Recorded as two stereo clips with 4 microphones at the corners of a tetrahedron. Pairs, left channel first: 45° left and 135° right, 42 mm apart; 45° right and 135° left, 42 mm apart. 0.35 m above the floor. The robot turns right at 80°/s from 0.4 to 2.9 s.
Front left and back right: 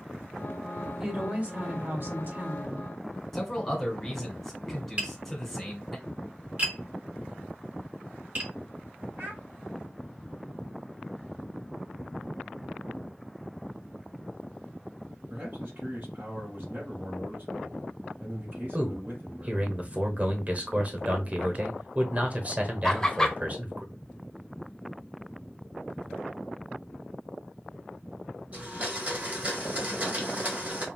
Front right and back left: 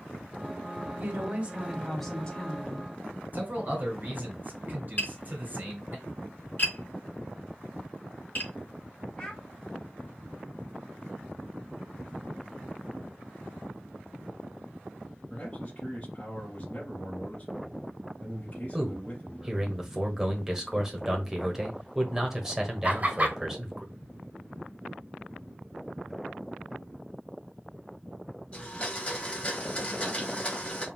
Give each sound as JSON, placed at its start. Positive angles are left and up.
{"t": 1.0, "sound": "a woman speaking", "azimuth_deg": 145, "distance_m": 2.0}
{"t": 3.3, "sound": "a man speaking", "azimuth_deg": 130, "distance_m": 1.8}
{"t": 5.0, "sound": "tapping", "azimuth_deg": -85, "distance_m": 3.5}
{"t": 9.2, "sound": "a child speaking", "azimuth_deg": -105, "distance_m": 2.0}
{"t": 15.3, "sound": "a man speaking", "azimuth_deg": -100, "distance_m": 4.0}
{"t": 18.7, "sound": "a man speaking", "azimuth_deg": -155, "distance_m": 1.1}
{"t": 22.8, "sound": "laughter", "azimuth_deg": 115, "distance_m": 1.1}
{"t": 28.5, "sound": "a blender", "azimuth_deg": -95, "distance_m": 1.9}